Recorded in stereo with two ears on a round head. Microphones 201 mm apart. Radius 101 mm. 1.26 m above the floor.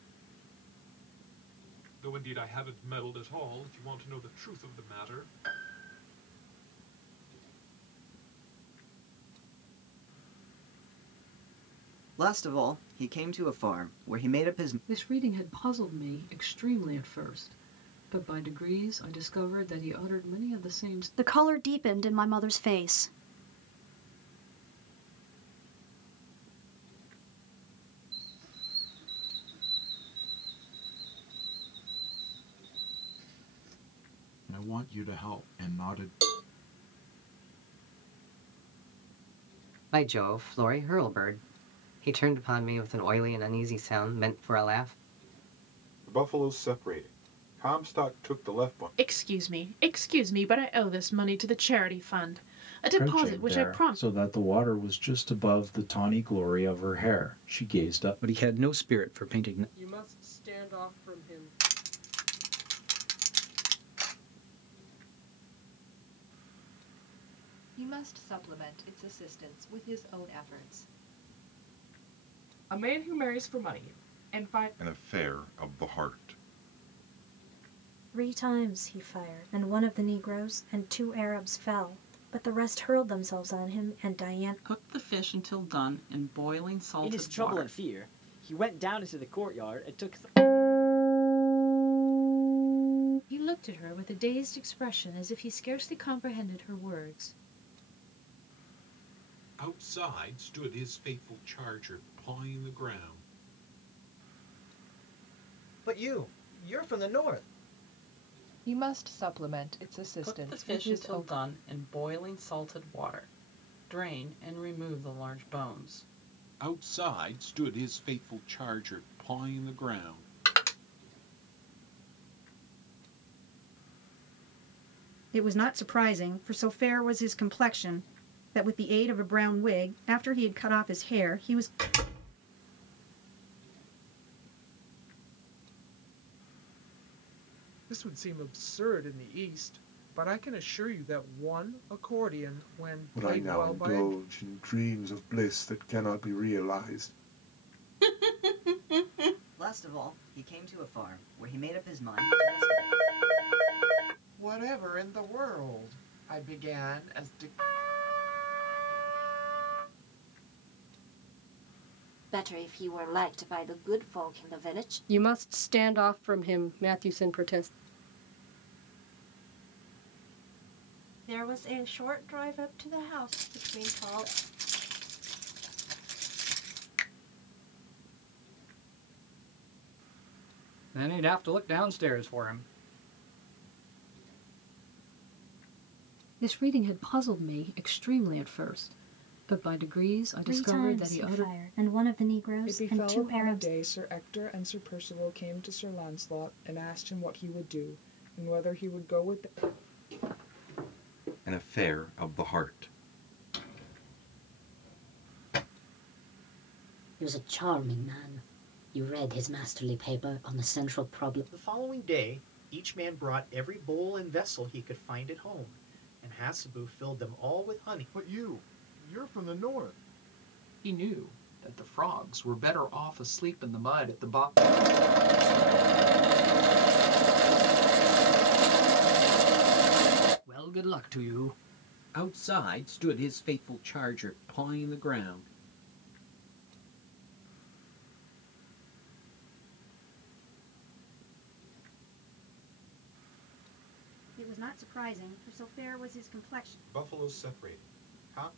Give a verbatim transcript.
Though indeed I haven't meddled at all, if you want to know the truth of the matter. Last of all, he came to a farm, where he made up his... This reading had puzzled me extremely at first, but by degrees I discovered that he uttered many of the same... The color deepened in my mother's face. I want you to help, and nodded. By Jove, Florrie Hurlbird. He turned upon me with an oily and uneasy sound meant for a laugh. The buffaloes separated. Comstock took the left one. Excuse me, excuse me, but I owe this money to the charity fund. A deposit which there, I promised. So that the water was just above the tawny glory of her hair. She gazed up, but he had no spirit for painting. You must stand off from him. He must supplement its assistance with his own efforts. A man who marries for money and finds an affair of the heart. Three times he fired, and one of the Negroes and two Arabs fell, but the rest hurled themselves on him, and Diane cooked the fish until done in boiling salted water. In his trouble water. and fear, he went down into the courtyard and took... Th he looked at her with a dazed expression, as if he scarcely comprehended her words. Outside stood his faithful charger, pawing the ground. But you, you're from the north. You must supplement its assistance. Cook the fish until done in boiling salted water. Drain and remove the large bones. Outside stood his faithful charger, pawing the ground. It was not surprising, for so fair was his complexion, that with the aid of a brown wig, after he had cut off his hair, he was... This would seem absurd in the East, but I can assure you that one accordion, when but played I now well by... indulge in dreams of bliss that cannot be realized. Last of all, he came to a farm, where he made up his mind to Whatever in the world? I began as... De Better if he were liked by the good folk in the village. You must stand off from him, Matthewson protested. There was a short drive up to the house between tall... Then he'd have to look downstairs for him. This reading had puzzled me extremely at first. But by degrees I discovered that he, he uttered... fired, and one of the Negroes and two Arabs... Day Sir Ector and Sir Percival came to Sir Lancelot and asked him what he would do, and whether he would go with them. An affair of the heart. He was a charming man. You read his masterly paper on the central problem. The following day, each man brought every bowl and vessel he could find at home, and Hassebu filled them all with honey. But you... You're from the north. He knew that the frogs were better off asleep in the mud at the bottom. Well, good luck to you. Outside stood his faithful charger, pawing the ground. It was not surprising, for so fair was his complexion. Buffaloes separated. Huh?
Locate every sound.
2.0 s a man speaking: 60° right (ahead or behind), 1.9 m
5.4 s a piano: 55° right (ahead or behind), 1.6 m
12.2 s a man speaking: 65° right (ahead or behind), 0.6 m
14.9 s a woman speaking: 70° right (ahead or behind), 1.6 m
21.2 s a woman speaking: 65° right (ahead or behind), 0.5 m
28.1 s a squeak: 40° right (ahead or behind), 1.0 m
34.5 s a man speaking: 20° left (ahead or behind), 0.8 m
36.2 s a cowbell: 55° right (ahead or behind), 0.9 m
39.9 s a man speaking: 70° right (ahead or behind), 0.7 m
46.1 s a man speaking: 20° right (ahead or behind), 1.2 m
49.0 s a woman speaking: 40° right (ahead or behind), 0.6 m
53.0 s a man speaking: 15° left (ahead or behind), 1.4 m
58.2 s a man speaking: 45° right (ahead or behind), 0.5 m
59.8 s a woman speaking: 50° right (ahead or behind), 1.9 m
61.6 s crushing: 60° right (ahead or behind), 0.9 m
64.0 s a camera shutter: 10° right (ahead or behind), 1.2 m
67.8 s a woman speaking: 65° right (ahead or behind), 1.5 m
72.7 s a woman speaking: 50° right (ahead or behind), 2 m
74.8 s a man speaking: 60° right (ahead or behind), 0.8 m
78.1 s a woman speaking: 40° right (ahead or behind), 1.1 m
84.7 s a woman speaking: 60° right (ahead or behind), 1.2 m
87.0 s a man speaking: 5° left (ahead or behind), 0.5 m
90.4 s a guitar: 5° left (ahead or behind), 0.5 m
93.3 s a woman speaking: 40° left (ahead or behind), 0.7 m
99.6 s a man speaking: 60° right (ahead or behind), 2.0 m
105.9 s a man speaking: 40° left (ahead or behind), 0.6 m
108.7 s a woman speaking: 15° right (ahead or behind), 0.5 m
110.2 s a woman speaking: centre (ahead or behind), 1.3 m
116.6 s a man speaking: 20° right (ahead or behind), 0.6 m
120.5 s crushing: 15° left (ahead or behind), 1.5 m
125.3 s a woman speaking: 50° right (ahead or behind), 0.9 m
131.8 s a door slam: 50° right (ahead or behind), 1.8 m
137.9 s a woman speaking: 55° right (ahead or behind), 0.7 m
143.2 s a man speaking: 15° left (ahead or behind), 1.0 m
148.0 s laughter: 75° right (ahead or behind), 1.0 m
149.6 s a man speaking: 50° right (ahead or behind), 2 m
152.2 s a phone ringing: 10° right (ahead or behind), 1.3 m
154.4 s a woman speaking: 50° right (ahead or behind), 2.0 m
157.6 s a trumpet: 70° right (ahead or behind), 0.7 m
162.3 s a woman speaking: 15° right (ahead or behind), 1.1 m
165.1 s a woman speaking: 70° right (ahead or behind), 0.5 m
171.3 s a woman speaking: 50° right (ahead or behind), 2.0 m
173.3 s keys jangling: 70° right (ahead or behind), 1.8 m
177.0 s a finger snap: 50° left (ahead or behind), 0.5 m
180.9 s a man speaking: 55° right (ahead or behind), 0.8 m
186.4 s a woman speaking: 65° right (ahead or behind), 1.4 m
190.5 s a woman speaking: 50° right (ahead or behind), 0.8 m
192.7 s a woman speaking: 35° left (ahead or behind), 0.5 m
199.6 s footsteps: 35° right (ahead or behind), 1.5 m; by 201.4 s 25° right (ahead or behind), 1.7 m
201.5 s a man speaking: 40° left (ahead or behind), 0.7 m
203.5 s a drawer: 40° left (ahead or behind), 0.6 m
207.2 s a woman speaking: 50° right (ahead or behind), 1.5 m
211.5 s a man speaking: 60° right (ahead or behind), 1.9 m
218.1 s a man speaking: 55° right (ahead or behind), 0.8 m
220.8 s a woman speaking: 75° right (ahead or behind), 1.3 m
224.6 s a drill: 55° right (ahead or behind), 0.6 m
230.5 s a man speaking: 60° right (ahead or behind), 1.1 m
232.1 s a man speaking: 45° left (ahead or behind), 0.6 m
244.4 s a woman speaking: 40° right (ahead or behind), 1.3 m
246.9 s a man speaking: 55° right (ahead or behind), 1.9 m